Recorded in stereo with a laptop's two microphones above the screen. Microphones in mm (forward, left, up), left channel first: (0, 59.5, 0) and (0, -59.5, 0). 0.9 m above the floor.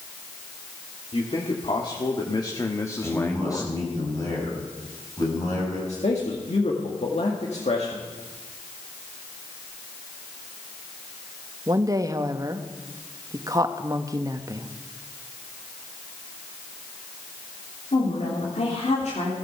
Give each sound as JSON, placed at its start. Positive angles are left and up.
{"t": 1.1, "sound": "a man speaking", "side_deg": 50, "distance_m": 2.0}
{"t": 3.0, "sound": "a man speaking", "side_deg": 30, "distance_m": 6.5}
{"t": 5.9, "sound": "a man speaking", "side_deg": 65, "distance_m": 1.9}
{"t": 11.7, "sound": "a woman speaking", "side_deg": -30, "distance_m": 1.3}
{"t": 17.9, "sound": "a woman speaking", "side_deg": 70, "distance_m": 3.0}